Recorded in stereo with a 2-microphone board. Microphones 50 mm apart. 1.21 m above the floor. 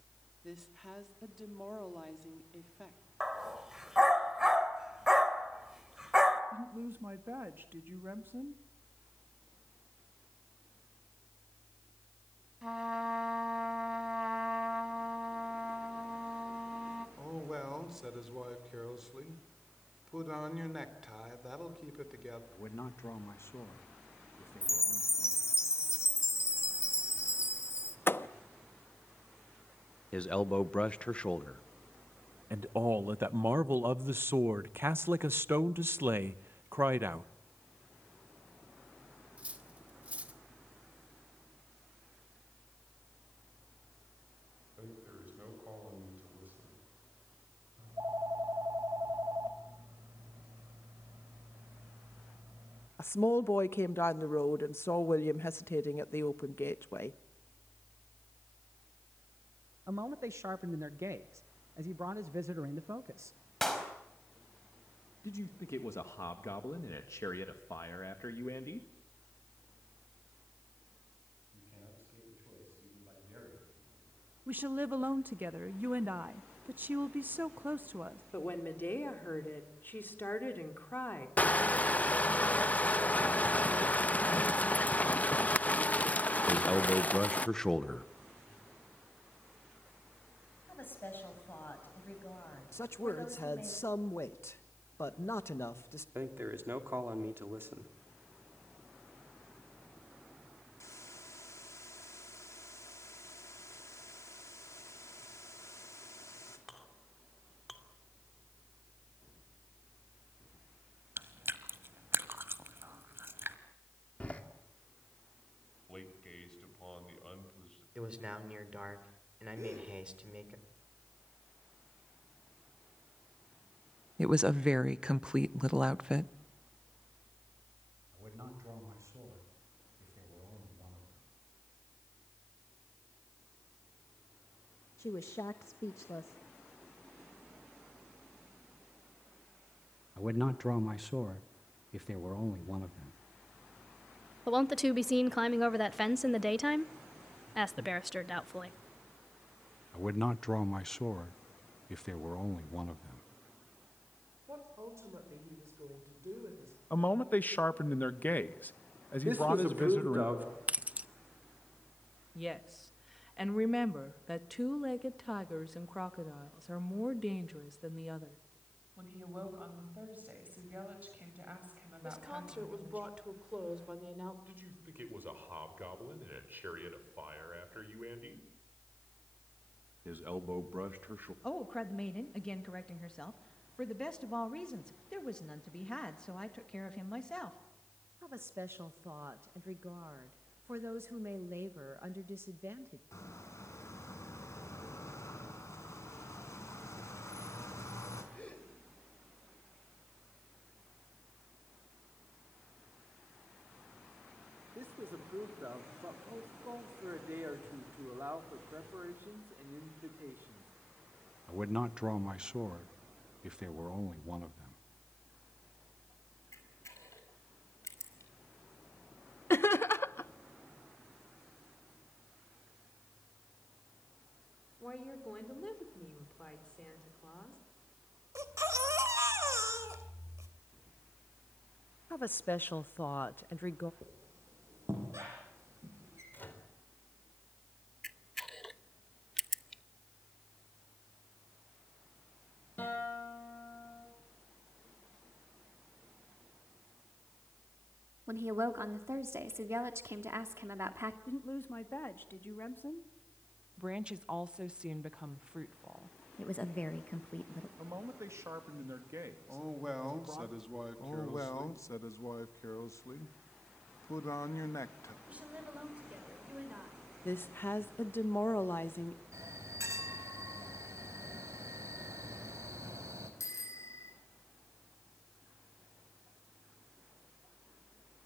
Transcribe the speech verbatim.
This has a demoralizing effect. Didn't lose my badge, did you, Remsen? Oh, well, said his wife carelessly. Put on your necktie, that'll keep it together. I would not draw my sword if they were only one. His elbow brushed her shoulder. And all at that marvel of the sword, cast like a stone to slay, cried out. I think there is no call on you to listen. A small boy came down the road and saw William hesitating at the open gateway. A moment they sharpened in their gaze as he brought his visitor into focus. Did you think it was a hobgoblin in a chariot of fire after you, Andy? You cannot escape the choice even by daring. We shall live alone together, you and I, but she will be so close to us. But when Medea heard it, she started and cried. His elbow brushed her shoulder. Have a special thought and regard. Such words had some weight, but not enough to... I think there is no call on me to listen. Blake gazed upon the unpleasant... It was now near dark, and I made haste to make it. It was a very complete little outfit. I would not draw my sword if there were only one of them. She was shocked, speechless. I would not draw my sword if there were only one of them. But won't the two be seen climbing over that fence in the daytime? Asked the barrister doubtfully. I would not draw my sword if there were only one of them. Ultimately he was going to do with this. A moment they sharpened in their gaze as he this brought his visitor of. Yes, and remember that two-legged tigers and crocodiles are more dangerous than the other. When he awoke on the Thursday, Sagelich came to ask him about... This concert was brought to a close when they announced... Did you think it was a hobgoblin in a chariot of fire after you, Andy? His elbow brushed her shoulder. Oh, cried the maiden, again correcting herself. For the best of all reasons. There was none to be had, so I took care of him myself. Have a special thought and regard for those who may labor under disadvantage. This was approved of, but postponed for a day or two to allow for preparations and invitations. I would not draw my sword if there were only one of them. Why, you're going to live with me, replied Santa Claus. Have a special thought and regard. When he awoke on the Thursday, Sagelich came to ask him about pack... Didn't lose my badge, did you, Remsen? Branches also soon become fruitful. It was a very complete little... The moment they sharpened in their gaze... Oh, well, said his wife carelessly. Oh, well, said his wife carelessly. Put on your necktie. We shall live alone together, you and I. This has a demoralizing...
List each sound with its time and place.
0.4 s a woman speaking: 5° right (ahead or behind), 2.0 m
3.2 s a dog barking: 10° right (ahead or behind), 2.5 m
6.5 s a woman speaking: 45° right (ahead or behind), 1.6 m
12.6 s a trumpet: 15° right (ahead or behind), 1.4 m
17.2 s a man speaking: 5° right (ahead or behind), 3.5 m
22.5 s a man speaking: 60° left (ahead or behind), 1.7 m
24.6 s a chime: 60° left (ahead or behind), 1.5 m
28.1 s a thud: 50° left (ahead or behind), 0.8 m
30.1 s a man speaking: 25° left (ahead or behind), 0.9 m
32.5 s a man speaking: 50° right (ahead or behind), 0.9 m
39.4 s cutlery clinking: 30° right (ahead or behind), 1.7 m
44.8 s a man speaking: 35° right (ahead or behind), 7.5 m
47.8 s a phone ringing: 80° right, 3.5 m
53.0 s a woman speaking: 55° left (ahead or behind), 1.0 m
59.9 s a man speaking: 70° right (ahead or behind), 1.0 m
63.6 s a clap: 10° left (ahead or behind), 5 m
65.2 s a man speaking: 75° left (ahead or behind), 1.8 m
71.5 s a man speaking: 50° right (ahead or behind), 10 m
74.5 s a woman speaking: 35° right (ahead or behind), 0.8 m
78.3 s a woman speaking: 40° left (ahead or behind), 3.5 m
81.4 s crushing: 30° left (ahead or behind), 0.5 m
86.5 s a man speaking: 15° left (ahead or behind), 1.1 m
90.7 s a woman speaking: 40° left (ahead or behind), 7 m
92.7 s a man speaking: 60° left (ahead or behind), 1.6 m
96.2 s a man speaking: 50° right (ahead or behind), 2.5 m
100.8 s a hiss: 85° left, 3 m
106.7 s a clink: centre (ahead or behind), 3 m
111.2 s chewing: 55° right (ahead or behind), 1.6 m
114.2 s a door slam: 25° left (ahead or behind), 2.5 m
115.9 s a man speaking: 10° left (ahead or behind), 5 m
118.0 s a man speaking: 20° right (ahead or behind), 4 m
119.6 s a gasp: 70° right (ahead or behind), 7.5 m
124.2 s a woman speaking: 20° right (ahead or behind), 0.6 m
128.1 s a man speaking: 75° right (ahead or behind), 7 m
135.0 s a woman speaking: 75° left (ahead or behind), 1.0 m
140.2 s a man speaking: 5° right (ahead or behind), 0.9 m
144.5 s a woman speaking: centre (ahead or behind), 0.8 m
149.9 s a man speaking: 10° left (ahead or behind), 0.6 m
154.5 s a woman speaking: 65° right (ahead or behind), 4.5 m
156.9 s a man speaking: 40° left (ahead or behind), 1.1 m
159.2 s a man speaking: 40° right (ahead or behind), 4 m
160.7 s keys jangling: 30° right (ahead or behind), 0.6 m
162.3 s a woman speaking: centre (ahead or behind), 1.5 m
169.0 s a woman speaking: 30° right (ahead or behind), 7.5 m
172.0 s a woman speaking: 20° right (ahead or behind), 3.5 m
174.5 s a man speaking: 40° right (ahead or behind), 4.5 m
180.1 s a man speaking: 40° right (ahead or behind), 2.0 m
181.4 s a woman speaking: 15° left (ahead or behind), 1.8 m
188.2 s a woman speaking: 55° right (ahead or behind), 1.4 m
193.1 s a squeak: 75° left (ahead or behind), 4.5 m
198.3 s a gasp: 30° left (ahead or behind), 5 m
204.8 s a man speaking: 45° right (ahead or behind), 3 m
211.5 s a man speaking: 20° right (ahead or behind), 0.8 m
216.5 s a camera shutter: 85° left, 5 m
219.5 s laughter: 55° left (ahead or behind), 0.7 m
224.8 s a woman speaking: 20° left (ahead or behind), 4 m
228.3 s a baby crying: 80° right, 2.5 m
232.1 s a woman speaking: 45° left (ahead or behind), 0.7 m
234.0 s a squeak: 70° right (ahead or behind), 8.5 m
236.3 s a microwave: 40° left (ahead or behind), 4 m
238.0 s a camera shutter: 5° left (ahead or behind), 0.7 m
242.8 s a guitar: 40° left (ahead or behind), 8.5 m
248.3 s a woman speaking: 60° right (ahead or behind), 2 m
251.3 s a woman speaking: 45° left (ahead or behind), 2 m
253.8 s a woman speaking: 20° right (ahead or behind), 1.0 m
256.4 s a woman speaking: 30° left (ahead or behind), 1.2 m
257.8 s a man speaking: 70° right (ahead or behind), 2.5 m
259.5 s a man speaking: 10° right (ahead or behind), 3 m
261.0 s a man speaking: 85° left, 1.2 m
265.2 s a woman speaking: 30° right (ahead or behind), 5.5 m
267.2 s a woman speaking: 50° left (ahead or behind), 1.6 m
269.3 s a bell: 85° right, 4 m
273.4 s a bicycle bell: 85° left, 6 m